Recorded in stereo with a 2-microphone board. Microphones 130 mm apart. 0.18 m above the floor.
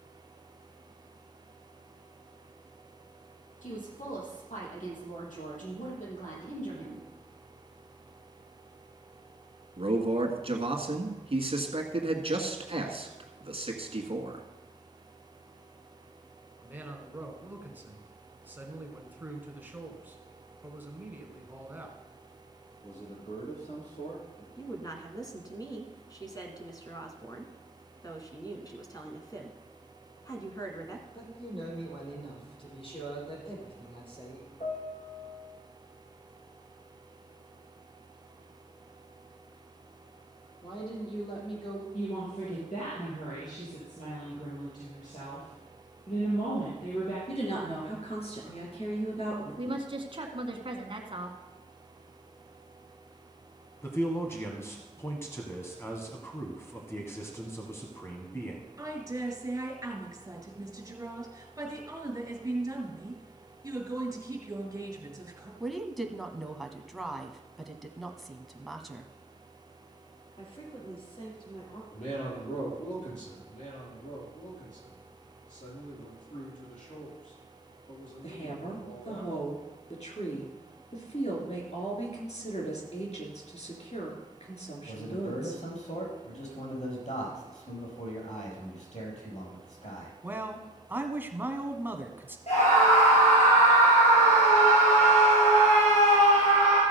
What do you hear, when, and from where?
3.6 s a woman speaking: 80° left, 5.5 m
9.8 s a man speaking: 50° right (ahead or behind), 1.6 m
16.6 s a man speaking: 15° right (ahead or behind), 1.9 m
22.8 s a man speaking: 65° left (ahead or behind), 5 m
24.6 s a woman speaking: 30° left (ahead or behind), 1.8 m
31.1 s a man speaking: 45° left (ahead or behind), 5.5 m
34.6 s a piano: 65° left (ahead or behind), 2.5 m
40.6 s a woman speaking: 40° left (ahead or behind), 4.5 m
41.9 s a woman speaking: 70° left (ahead or behind), 5 m
47.3 s a woman speaking: 50° left (ahead or behind), 2.5 m
49.6 s a woman speaking: 45° right (ahead or behind), 1.6 m
53.8 s a man speaking: 20° left (ahead or behind), 1.5 m
58.8 s a woman speaking: 20° right (ahead or behind), 3 m
65.6 s a woman speaking: centre (ahead or behind), 1.0 m
70.4 s a woman speaking: 40° left (ahead or behind), 4.5 m
71.9 s a man speaking: 75° left (ahead or behind), 6 m
73.5 s a man speaking: 75° left (ahead or behind), 6 m
78.2 s a woman speaking: 55° left (ahead or behind), 3.5 m
84.8 s a man speaking: 65° left (ahead or behind), 5.5 m
90.2 s a man speaking: 15° right (ahead or behind), 1.1 m
92.5 s a scream: 55° left (ahead or behind), 3.5 m